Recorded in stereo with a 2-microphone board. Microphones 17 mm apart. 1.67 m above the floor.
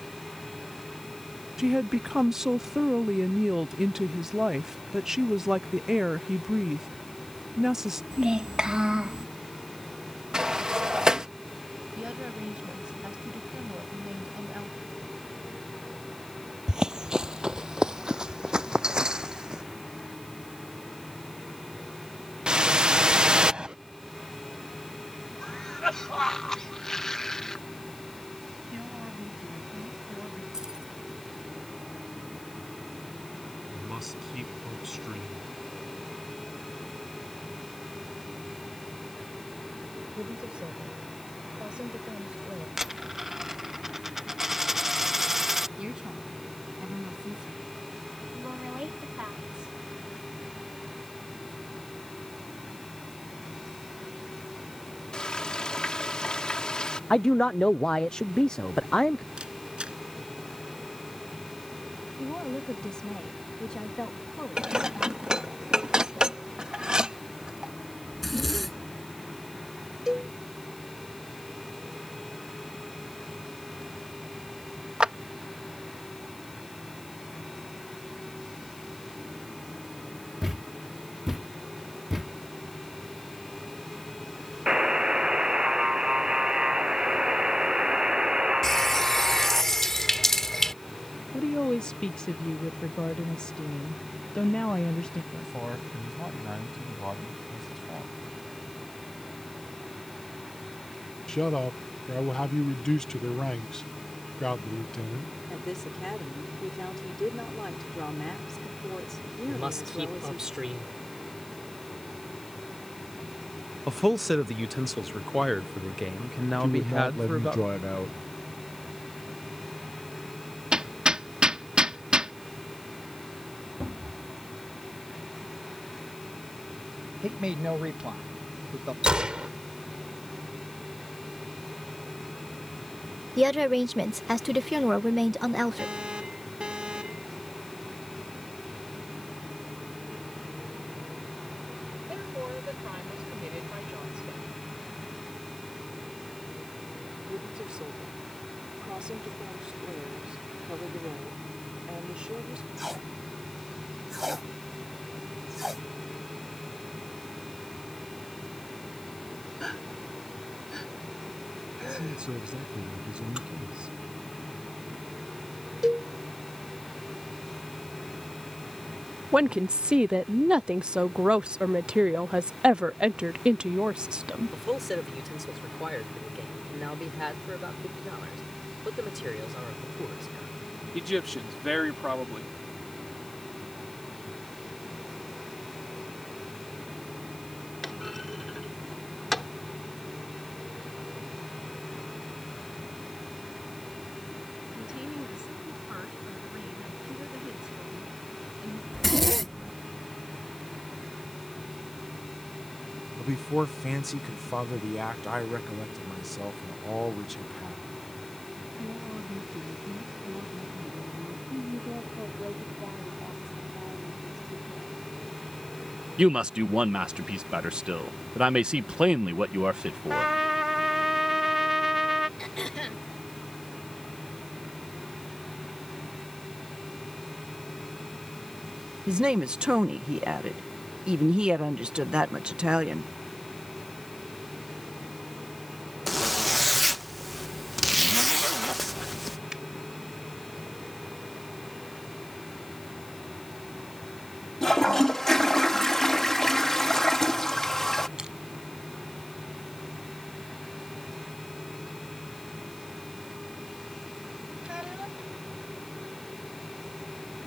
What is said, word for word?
She had become so thoroughly annealed into his life that she was like the air he breathed. Necess- Becca. The other arrangements as to the funeral remained unaltered. Must keep upstream. Release of silver. Crossing the Thames Floor. Dear child, I don't know future. We will relate the facts. I do not know why it should be so, but I am... He wore a look of dismay, which I felt fully. Speaks of you with regard and esteem, though now I understand. Therefore, it is not known to the body as his fault. Shut up, or I will have you reduced to the ranks, growled the lieutenant. At this academy, we found he did not like to draw maps of forts nearly must as keep well as upstream. A full set of the utensils required for the game can now you be had for about. Draw it out. Hick made no reply. The other arrangements as to the funeral remained unaltered. Therefore, the crime was committed by John Smith. Ribbons of silver, crossing to form squares, covered the road, and the shortest... So exactly like his own case. One can see that nothing so gross or material has ever entered into your system. A full set of utensils required for the game can now be had for about fifty dollars, but the materials are of the poorest kind. Egyptians, very probably. Before fancy could father the act, I recollected myself and all which had happened. You must do one masterpiece better still, that I may see plainly what you are fit for. His name is Tony, he added. Even he had understood that much Italian.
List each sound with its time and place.
1.6 s a woman speaking: 25° right (ahead or behind)
8.1 s a child speaking: 50° right (ahead or behind)
10.3 s a sliding door: 45° right (ahead or behind)
11.9 s a woman speaking: 90° right
16.7 s running footsteps: 45° right (ahead or behind); by 19.6 s 50° right (ahead or behind)
22.5 s a whoosh: 65° right (ahead or behind)
25.4 s a cough: 30° left (ahead or behind)
28.7 s a woman speaking: 35° right (ahead or behind)
30.5 s keys jangling: 45° right (ahead or behind)
33.7 s a man speaking: 15° right (ahead or behind)
40.1 s a woman speaking: 85° right
42.8 s a dropped coin: 20° right (ahead or behind)
45.8 s a woman speaking: 55° right (ahead or behind)
48.3 s a woman speaking: 70° right (ahead or behind)
55.1 s frying: 55° left (ahead or behind)
57.1 s a man speaking: 50° left (ahead or behind)
59.4 s a camera shutter: 80° right
62.2 s a woman speaking: 50° left (ahead or behind)
64.6 s dishes clattering: 55° right (ahead or behind)
68.1 s a zipper: 5° left (ahead or behind)
70.1 s a cowbell: 25° right (ahead or behind)
75.0 s a clap: 85° right
80.4 s a thud: 15° right (ahead or behind)
84.7 s a buzzer: 45° right (ahead or behind)
88.6 s a running tap: 20° left (ahead or behind)
91.3 s a woman speaking: 60° left (ahead or behind)
95.3 s a man speaking: 5° right (ahead or behind)
101.3 s a man speaking: 35° left (ahead or behind)
105.5 s a woman speaking: 20° left (ahead or behind)
109.5 s a man speaking: 40° right (ahead or behind)
113.9 s a man speaking: centre (ahead or behind)
116.6 s a man speaking: 35° left (ahead or behind)
120.7 s hammering: 65° right (ahead or behind)
123.8 s a cupboard door: 55° right (ahead or behind)
127.2 s a man speaking: 60° right (ahead or behind)
129.0 s a gunshot: 70° right (ahead or behind)
133.4 s a woman speaking: 5° right (ahead or behind)
135.8 s an alarm: 80° right
142.1 s a woman speaking: 65° right (ahead or behind)
147.3 s a woman speaking: 75° right (ahead or behind)
152.8 s tape being pulled: 15° right (ahead or behind)
159.6 s a gasp: 25° left (ahead or behind)
161.8 s a man speaking: 75° right (ahead or behind)
163.4 s dishes clattering: 75° right (ahead or behind)
165.8 s a cowbell: 25° right (ahead or behind)
169.3 s a woman speaking: 70° right (ahead or behind)
174.5 s a man speaking: 10° right (ahead or behind)
180.9 s a man speaking: 5° left (ahead or behind)
187.8 s a clunk: 5° left (ahead or behind)
194.7 s a woman speaking: 60° right (ahead or behind)
198.9 s a zipper: 10° left (ahead or behind)
203.2 s a man speaking: 5° left (ahead or behind)
208.8 s a woman speaking: 35° right (ahead or behind)
211.5 s a woman speaking: 15° right (ahead or behind)
216.2 s a man speaking: 65° right (ahead or behind)
220.1 s a trumpet: 25° right (ahead or behind)
222.4 s throat clearing: 35° left (ahead or behind)
229.1 s a woman speaking: 70° right (ahead or behind)
236.1 s a zipper: centre (ahead or behind)
239.5 s a finger snap: 45° right (ahead or behind)
244.6 s a toilet flushing: 25° left (ahead or behind)
248.2 s crushing: 45° right (ahead or behind)
254.6 s a child speaking: 60° right (ahead or behind)